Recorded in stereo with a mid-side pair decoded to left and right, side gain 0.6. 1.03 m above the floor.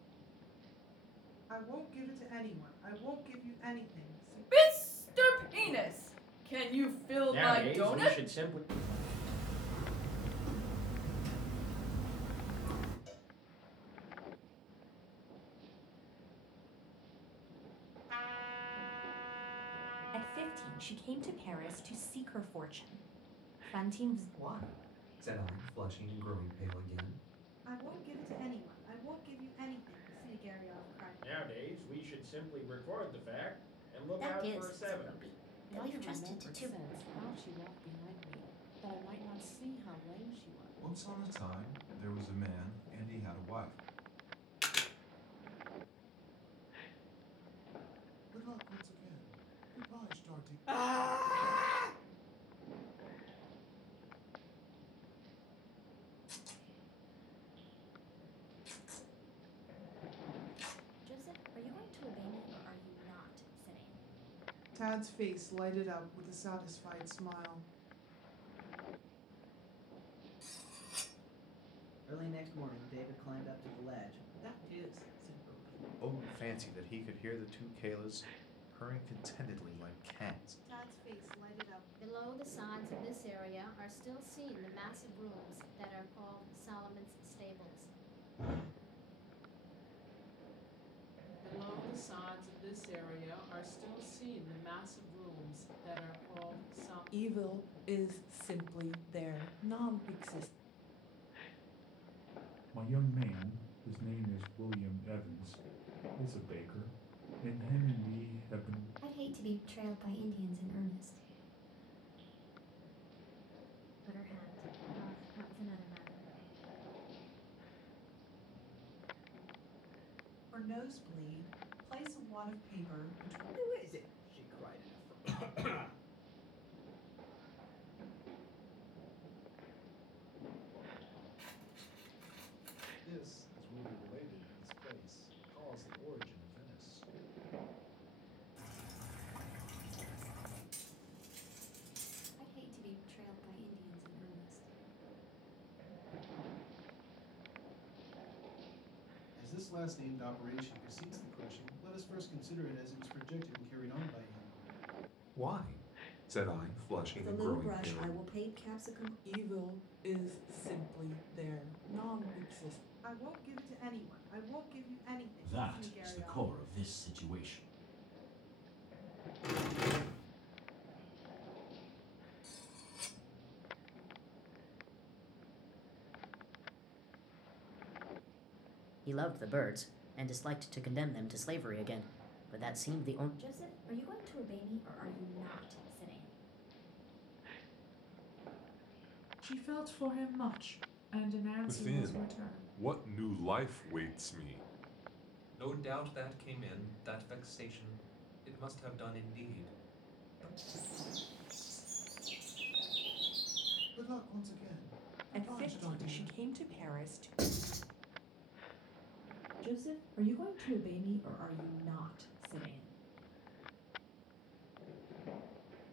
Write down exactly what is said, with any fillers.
I won't give it to anyone. I won't give you anything. So Mister Penis! Can you fill Nowadays, my donut? We should simply... At fifteen, she came to Paris to seek her fortune. Fantine was... Why? Said I, flushing and growing pale again. I won't give it to anyone. I won't give you anything, Snegaryov cried. Nowadays, we should simply record the fact and look that out for a seven. Now you've trusted to two. How she walked behind me, that I might not see how lame she was. Once on a time, there was a man, and he had a wife. Good luck once again. Goodbye, Starty. Ah! Tad's face lighted up with a satisfied smile. Early next morning, David climbed up to the ledge. That is super. Odin fancied that he could hear the two Kaylas purring contentedly like cats. Tad's face lighted up. Below the sides of this area are still seen the massive rooms that are called Solomon's Stables. Below the sides of this area are still seen the massive rooms that are called some. Evil is simply there, non-existent. My young man, his name is William Evans, is a baker, and him and me have been... I'd hate to be trailed by Indians in earnest. Put her hand. Uh, that was another matter. For nosebleed, place a wad of paper between... Who is it? She cried in a This, as will be related in this place, calls the origin of Venice. I'd hate to be trailed by Indians in earnest. As this last named operation precedes the crushing, let us first consider it as it was projected and carried on by him. Why? Said I, flushing and growing pale. With a little brush, I will paint capsicum. Evil is simply there, non-existent. I won't give it to anyone. I won't give you anything. That is the core of this situation. He loved the birds, and disliked to condemn them to slavery again. But that seemed the only... Joseph, are you going to obey me, or are you not sitting? She felt for him much, and an answer Within, was returned. What new life waits me? No doubt that came in, that vexation. It must have done indeed. Good luck once again. At fifteen, she came to Paris to... Joseph, are you going to obey me, or are you not sitting?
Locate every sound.
1.5 s a woman speaking: 25° right, 1.5 m
4.5 s a shout: 30° right, 1.5 m
7.3 s a man speaking: 55° right, 0.9 m
8.7 s hammering: 55° right, 0.7 m
13.1 s a cowbell: 15° left, 1.1 m
18.1 s a trumpet: 65° right, 1.2 m
20.1 s a woman speaking: 45° right, 0.8 m
24.4 s a man speaking: 55° right, 1.6 m
27.6 s a woman speaking: 60° right, 1.1 m
31.2 s a man speaking: 10° left, 1.2 m
34.2 s a woman speaking: 15° left, 1.3 m
35.7 s a woman speaking: 5° right, 0.9 m
40.8 s a man speaking: 50° right, 1.7 m
44.6 s a camera shutter: 15° left, 0.6 m
48.3 s a man speaking: 55° right, 0.9 m
50.7 s a scream: 25° left, 0.6 m
56.3 s tearing paper: 35° left, 0.9 m
61.1 s a woman speaking: 50° right, 0.7 m
64.8 s a woman speaking: 65° right, 0.8 m
70.4 s cutlery clinking: 5° left, 0.8 m
72.1 s a man speaking: 5° right, 0.8 m
74.4 s a woman speaking: 60° right, 1.4 m
76.0 s a man speaking: 45° left, 0.7 m
80.7 s a woman speaking: 60° right, 1.6 m
82.0 s a woman speaking: 30° right, 0.8 m
88.4 s a thud: 15° left, 1.2 m
91.4 s a woman speaking: 15° right, 1.3 m
97.1 s a woman speaking: 55° left, 0.6 m
102.7 s a man speaking: 35° right, 0.7 m
109.0 s a woman speaking: 50° right, 1.7 m
114.1 s a woman speaking: 5° right, 0.6 m
120.5 s a woman speaking: 45° right, 1.8 m
123.5 s a man speaking: 20° left, 0.7 m
125.2 s a cough: 35° left, 0.7 m
131.4 s scissors: 45° right, 1.8 m
133.0 s a man speaking: 5° left, 1.3 m
138.6 s dripping: 20° left, 1.2 m
140.7 s cutlery clinking: 50° right, 0.8 m
142.4 s a woman speaking: 5° right, 1.2 m
149.4 s a man speaking: 25° right, 1.5 m
155.4 s a man speaking: 15° left, 0.7 m
157.2 s a woman speaking: 35° right, 1.2 m
159.2 s a woman speaking: 5° left, 1.1 m
163.0 s a woman speaking: 55° right, 1.2 m
165.4 s a man speaking: 45° right, 2.0 m
169.4 s a rattle: 25° left, 0.7 m
172.4 s cutlery clinking: 40° left, 0.6 m
179.1 s a man speaking: 10° right, 0.6 m
183.4 s a woman speaking: 5° right, 1.3 m
189.4 s a woman speaking: 20° left, 1.5 m
191.7 s a man speaking: 5° right, 0.5 m
195.6 s a man speaking: 15° left, 1.3 m
200.6 s a bird: 60° right, 0.9 m
204.0 s a man speaking: 55° right, 1.4 m
205.3 s a woman speaking: 60° right, 0.5 m
207.4 s writing: 45° right, 1.8 m
209.6 s a woman speaking: 55° right, 1.1 m